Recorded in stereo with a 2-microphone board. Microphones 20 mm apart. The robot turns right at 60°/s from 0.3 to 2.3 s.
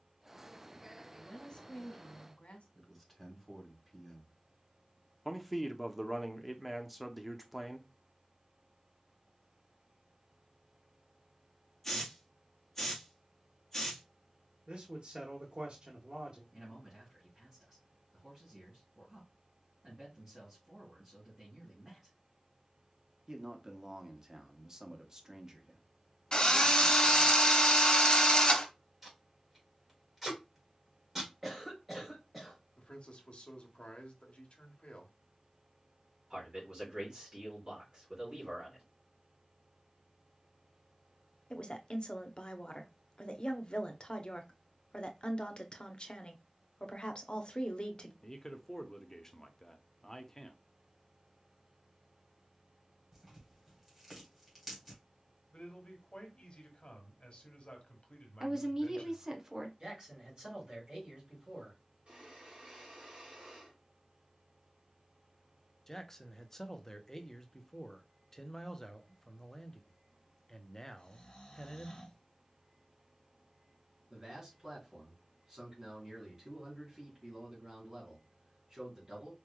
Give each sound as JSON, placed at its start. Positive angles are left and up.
{"t": 1.1, "sound": "a woman speaking", "azimuth_deg": 15, "distance_m": 1.6}
{"t": 2.8, "sound": "a man speaking", "side_deg": 0, "distance_m": 1.9}
{"t": 5.2, "sound": "a man speaking", "side_deg": -5, "distance_m": 0.7}
{"t": 11.8, "sound": "a hiss", "side_deg": 20, "distance_m": 1.4}
{"t": 14.7, "sound": "a man speaking", "side_deg": -60, "distance_m": 1.0}
{"t": 16.5, "sound": "a man speaking", "side_deg": -15, "distance_m": 2.0}
{"t": 23.3, "sound": "a man speaking", "side_deg": -35, "distance_m": 0.9}
{"t": 26.3, "sound": "a drill", "side_deg": 40, "distance_m": 0.9}
{"t": 29.0, "sound": "tape being pulled", "side_deg": -10, "distance_m": 2.5}
{"t": 31.4, "sound": "a cough", "side_deg": -5, "distance_m": 1.1}
{"t": 32.8, "sound": "a man speaking", "side_deg": 70, "distance_m": 1.2}
{"t": 36.3, "sound": "a man speaking", "side_deg": -45, "distance_m": 3.0}
{"t": 41.5, "sound": "a woman speaking", "side_deg": 50, "distance_m": 0.7}
{"t": 48.2, "sound": "a man speaking", "side_deg": 15, "distance_m": 0.6}
{"t": 53.1, "sound": "tearing paper", "side_deg": -5, "distance_m": 3.0}
{"t": 55.5, "sound": "a man speaking", "side_deg": 65, "distance_m": 1.4}
{"t": 58.4, "sound": "a woman speaking", "side_deg": -25, "distance_m": 0.9}
{"t": 59.8, "sound": "a man speaking", "side_deg": -40, "distance_m": 3.0}
{"t": 62.1, "sound": "breathing", "side_deg": -50, "distance_m": 2.0}
{"t": 65.9, "sound": "a man speaking", "side_deg": 25, "distance_m": 0.6}
{"t": 71.0, "sound": "snoring", "side_deg": 45, "distance_m": 1.8}
{"t": 74.1, "sound": "a man speaking", "side_deg": -20, "distance_m": 2.5}